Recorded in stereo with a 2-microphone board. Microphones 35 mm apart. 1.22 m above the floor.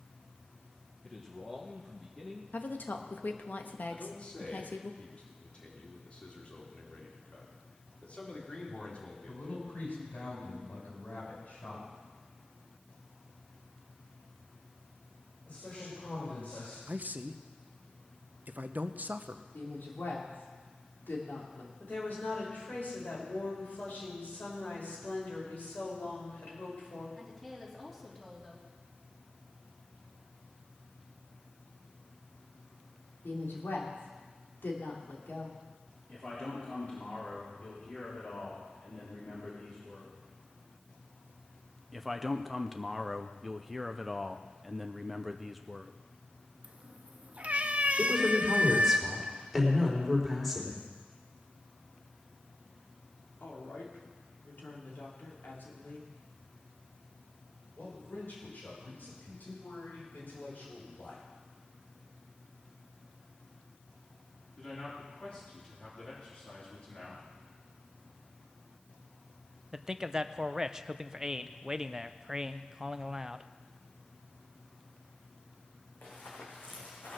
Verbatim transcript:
It is wrong from beginning. Cover the top with whipped whites of eggs. Don't say, okay, people. He used to continue with the scissors open and ready to cut. That some of the greenhorns won't be. A little crease down like a rabbit shot. A special providence, I see. I see. If I don't suffer. The image of wealth did not come. But there was not a trace of that warm, flushing sunrise splendor we so long had hoped for. And the tale is also told of the image of wealth did not let go. If I don't come tomorrow, you'll hear of it all, and then remember these words. If I don't come tomorrow, you'll hear of it all, and then remember these words. It was a retired spot, and none were passing. All right, returned the doctor absently. While the French would shut weeks of contemporary intellectual life. Did I not request you to have that exercise written out? But think of that poor wretch hoping for aid, waiting there, praying, calling aloud.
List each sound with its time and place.
1.0 s a man speaking: 15° left (ahead or behind), 1.2 m
2.5 s a woman speaking: 60° left (ahead or behind), 1.2 m
3.9 s a man speaking: 35° left (ahead or behind), 2.5 m
9.3 s a man speaking: 55° left (ahead or behind), 6 m
15.4 s a man speaking: 65° left (ahead or behind), 5.5 m
16.9 s a man speaking: 55° right (ahead or behind), 0.7 m
19.5 s a woman speaking: 85° left, 3 m
21.8 s a woman speaking: 55° left (ahead or behind), 4.5 m
27.2 s a woman speaking: 10° left (ahead or behind), 3 m
33.2 s a woman speaking: 85° left, 2.5 m
36.1 s a man speaking: 55° left (ahead or behind), 3.5 m
41.9 s a man speaking: centre (ahead or behind), 0.6 m
46.6 s a cat meowing: 45° right (ahead or behind), 0.7 m
48.0 s a man speaking: 5° left (ahead or behind), 4 m
53.4 s a woman speaking: 65° left (ahead or behind), 2.5 m
57.8 s a man speaking: 70° left (ahead or behind), 5.5 m
64.6 s a man speaking: 35° left (ahead or behind), 4 m
69.7 s a man speaking: 15° right (ahead or behind), 0.5 m
76.0 s running footsteps: 65° left (ahead or behind), 4 m; by 77.2 s 70° left (ahead or behind), 3.5 m